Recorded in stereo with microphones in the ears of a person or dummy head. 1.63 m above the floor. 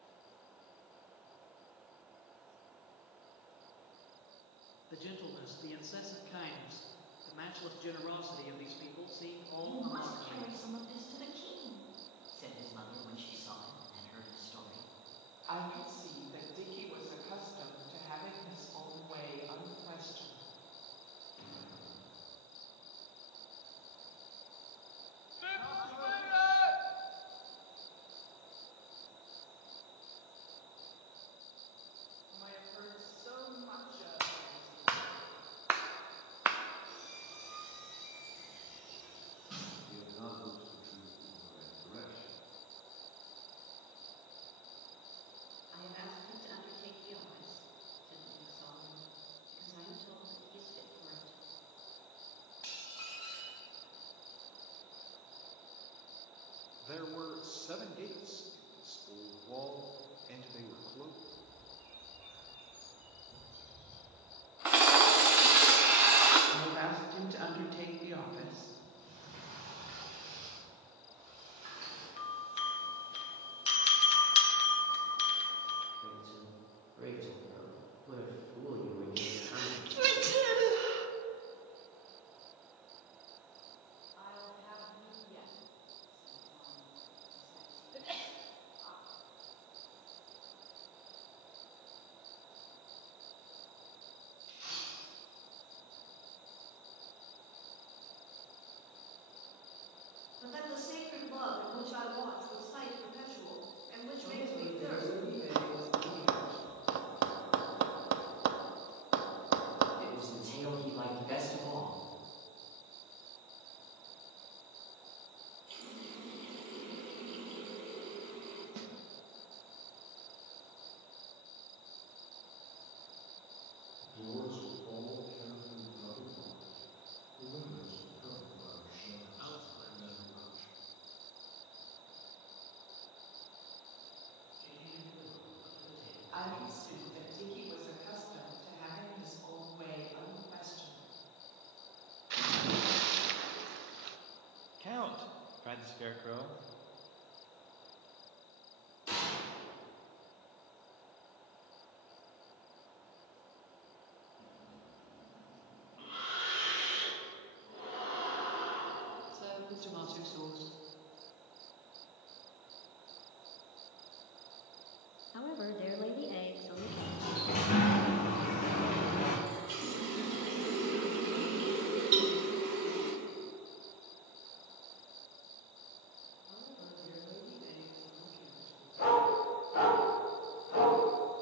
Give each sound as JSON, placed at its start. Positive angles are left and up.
{"t": 4.9, "sound": "a man speaking", "side_deg": 50, "distance_m": 0.8}
{"t": 9.6, "sound": "a man speaking", "side_deg": -20, "distance_m": 1.7}
{"t": 15.5, "sound": "a woman speaking", "side_deg": -35, "distance_m": 1.1}
{"t": 21.4, "sound": "an explosion", "side_deg": 55, "distance_m": 1.4}
{"t": 25.4, "sound": "a shout", "side_deg": 85, "distance_m": 0.5}
{"t": 32.3, "sound": "a woman speaking", "side_deg": -40, "distance_m": 1.0}
{"t": 34.2, "sound": "a clap", "side_deg": -20, "distance_m": 0.5}
{"t": 36.9, "sound": "a squeak", "side_deg": -5, "distance_m": 1.0}
{"t": 39.9, "sound": "a man speaking", "side_deg": 25, "distance_m": 2.0}
{"t": 45.7, "sound": "a woman speaking", "side_deg": -35, "distance_m": 1.4}
{"t": 52.6, "sound": "dishes clattering", "side_deg": 25, "distance_m": 1.6}
{"t": 56.8, "sound": "a man speaking", "side_deg": -15, "distance_m": 0.8}
{"t": 61.2, "sound": "a bird", "side_deg": -15, "distance_m": 1.6}
{"t": 64.7, "sound": "hammering", "side_deg": -20, "distance_m": 0.5}
{"t": 66.5, "sound": "a woman speaking", "side_deg": -5, "distance_m": 1.5}
{"t": 68.8, "sound": "a sliding door", "side_deg": -40, "distance_m": 1.8}
{"t": 72.2, "sound": "a doorbell", "side_deg": 35, "distance_m": 0.9}
{"t": 76.0, "sound": "a woman speaking", "side_deg": -25, "distance_m": 1.3}
{"t": 79.2, "sound": "a sneeze", "side_deg": -55, "distance_m": 0.9}
{"t": 84.2, "sound": "a woman speaking", "side_deg": 5, "distance_m": 1.3}
{"t": 87.9, "sound": "a sneeze", "side_deg": 5, "distance_m": 1.5}
{"t": 94.5, "sound": "a dropped coin", "side_deg": -15, "distance_m": 3.0}
{"t": 100.4, "sound": "a woman speaking", "side_deg": -10, "distance_m": 1.8}
{"t": 104.2, "sound": "a woman speaking", "side_deg": -15, "distance_m": 2.5}
{"t": 105.5, "sound": "tapping", "side_deg": -55, "distance_m": 0.6}
{"t": 110.0, "sound": "a man speaking", "side_deg": 10, "distance_m": 3.0}
{"t": 115.7, "sound": "a running tap", "side_deg": -20, "distance_m": 0.9}
{"t": 118.8, "sound": "a snare drum", "side_deg": -70, "distance_m": 1.1}
{"t": 124.0, "sound": "a man speaking", "side_deg": 0, "distance_m": 2.5}
{"t": 129.4, "sound": "a man speaking", "side_deg": 80, "distance_m": 0.8}
{"t": 134.6, "sound": "a man speaking", "side_deg": 70, "distance_m": 3.0}
{"t": 136.3, "sound": "a woman speaking", "side_deg": -80, "distance_m": 2.5}
{"t": 142.3, "sound": "a splash", "side_deg": -50, "distance_m": 0.5}
{"t": 144.8, "sound": "a man speaking", "side_deg": -40, "distance_m": 0.6}
{"t": 149.1, "sound": "a gunshot", "side_deg": 20, "distance_m": 2.0}
{"t": 154.4, "sound": "breathing", "side_deg": 20, "distance_m": 3.0}
{"t": 159.3, "sound": "a woman speaking", "side_deg": -55, "distance_m": 1.3}
{"t": 165.3, "sound": "a woman speaking", "side_deg": 60, "distance_m": 0.6}
{"t": 166.8, "sound": "a sliding door", "side_deg": 35, "distance_m": 0.7}
{"t": 169.5, "sound": "a running tap", "side_deg": -55, "distance_m": 1.6}
{"t": 172.1, "sound": "a cowbell", "side_deg": -35, "distance_m": 0.9}
{"t": 176.5, "sound": "a woman speaking", "side_deg": 30, "distance_m": 1.7}
{"t": 179.0, "sound": "a dog barking", "side_deg": 50, "distance_m": 2.5}